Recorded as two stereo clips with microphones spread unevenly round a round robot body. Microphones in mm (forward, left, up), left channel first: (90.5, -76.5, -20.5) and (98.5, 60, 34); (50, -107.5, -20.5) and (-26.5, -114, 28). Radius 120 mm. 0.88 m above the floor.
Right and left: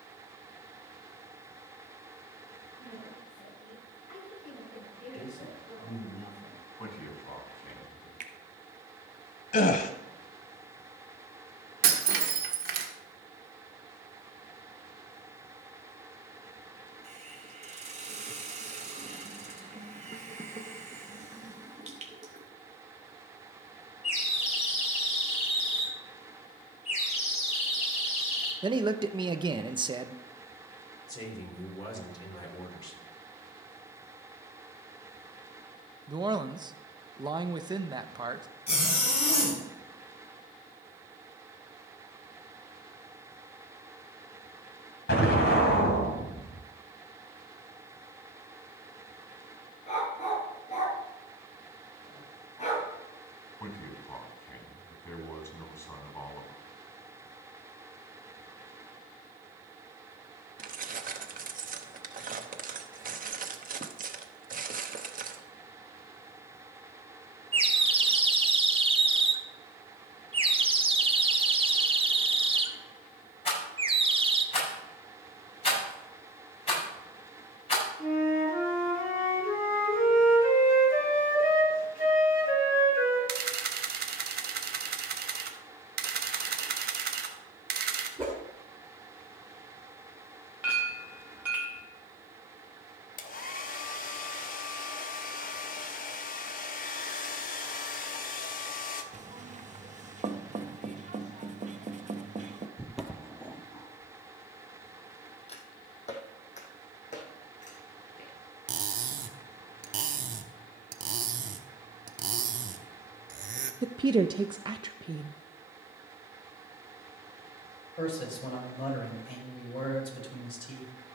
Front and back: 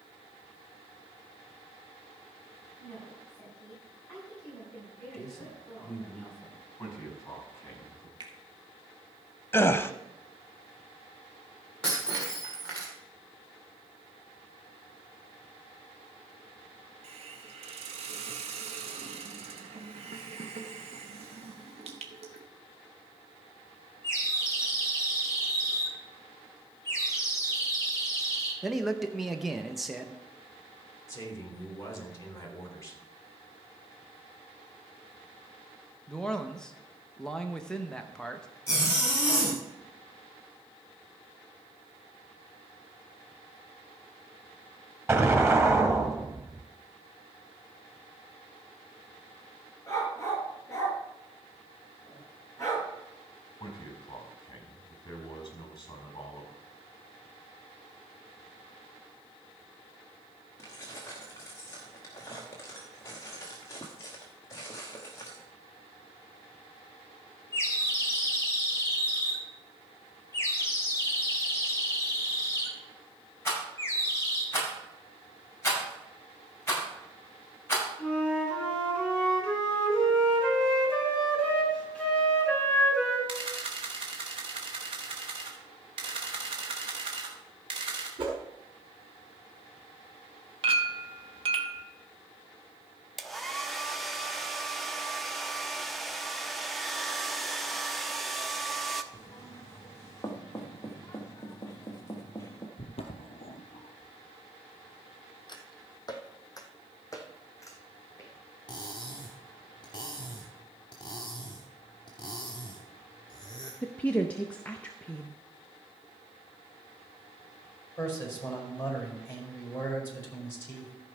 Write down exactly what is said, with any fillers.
Pointy o'clock king. Ugh. Then he looked at me again and said, Saving you wasn't in my orders. New Orleans, lying within that part, Pointy o'clock came, but there was no sign of Oliver. But Peter takes atropine. Persis went on muttering angry words between his teeth.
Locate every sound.
2.8 s a woman speaking: 50° right, 5.5 m
5.1 s a man speaking: 75° right, 3.5 m
6.8 s a man speaking: 50° right, 6 m
8.2 s a finger snap: 115° left, 0.8 m
9.5 s a gasp: 90° right, 0.8 m
11.8 s breaking glass: 90° left, 1.5 m
17.0 s a hiss: 150° left, 0.7 m
24.0 s a bird: 50° right, 4.5 m
28.6 s a man speaking: 20° left, 0.7 m
31.1 s a man speaking: 35° right, 3 m
36.1 s a man speaking: 15° left, 0.8 m
38.7 s a zipper: 50° right, 5 m
45.1 s an explosion: 130° right, 1.7 m
49.9 s a dog barking: 50° right, 4.5 m
53.6 s a man speaking: 25° right, 5.5 m
60.6 s keys jangling: 60° left, 1.0 m
67.5 s a bird: 25° left, 1.2 m
73.5 s a rattle: 50° right, 5.5 m
78.0 s a flute: 75° right, 5 m
83.3 s a camera shutter: 120° left, 0.8 m
88.2 s a whoosh: 165° left, 1.8 m
90.6 s a clink: 175° left, 0.7 m
93.2 s a hair dryer: 80° right, 1.0 m
99.1 s knocking: 45° left, 0.8 m
102.8 s footsteps: 30° left, 1.2 m; by 108.3 s 60° right, 3 m
108.7 s cutlery clinking: 80° left, 0.7 m
113.8 s a woman speaking: 15° left, 0.5 m
118.0 s a man speaking: 50° right, 5 m